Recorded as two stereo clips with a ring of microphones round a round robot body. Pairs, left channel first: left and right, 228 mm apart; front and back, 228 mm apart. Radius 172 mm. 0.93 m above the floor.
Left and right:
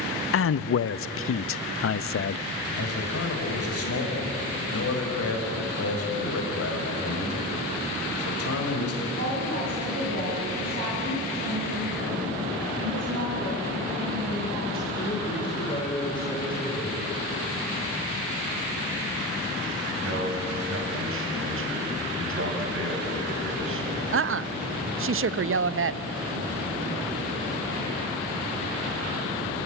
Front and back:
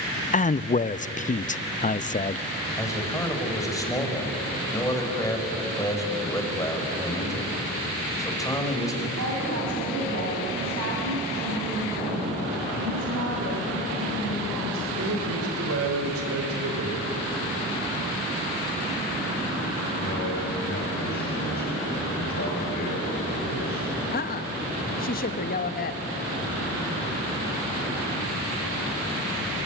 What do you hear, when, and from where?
0.3 s a man speaking: 60° left, 0.8 m
2.8 s a man speaking: 75° left, 5.5 m
9.2 s a woman speaking: 135° right, 8 m
15.0 s a man speaking: 165° left, 4 m
20.0 s a man speaking: 60° right, 5.5 m
24.1 s a woman speaking: 55° right, 0.8 m